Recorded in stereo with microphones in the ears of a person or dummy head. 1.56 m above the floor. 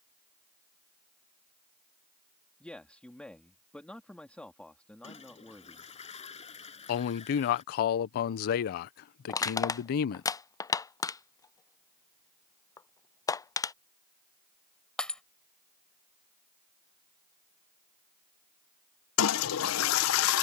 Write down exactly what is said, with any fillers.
Yes, you may, but not for myself, Austin. I'm not worthy. Only do not call upon Zadok, the king of the demons.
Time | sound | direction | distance
2.6 | a man speaking | centre (ahead or behind) | ?
5.0 | a toilet flushing | 35° left (ahead or behind) | ?
6.9 | a man speaking | 50° left (ahead or behind) | ?
9.3 | crushing | 15° left (ahead or behind) | ?
15.0 | breaking glass | centre (ahead or behind) | ?
19.2 | a toilet flushing | 85° left | ?